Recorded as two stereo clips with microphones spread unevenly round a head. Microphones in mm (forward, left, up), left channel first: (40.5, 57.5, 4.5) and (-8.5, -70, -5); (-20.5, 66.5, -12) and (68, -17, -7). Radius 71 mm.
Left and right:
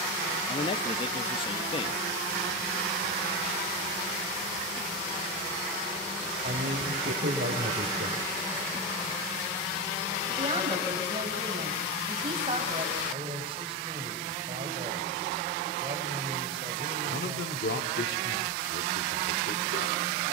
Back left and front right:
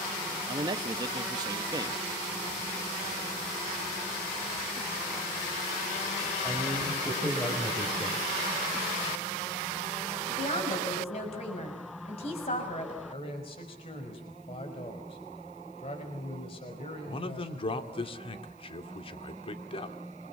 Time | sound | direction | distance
0.5 | a man speaking | 15° left | 0.9 m
6.4 | a man speaking | 140° right | 4 m
10.3 | a woman speaking | 170° right | 6 m
13.0 | a man speaking | 165° right | 5 m
17.1 | a man speaking | 95° left | 2.5 m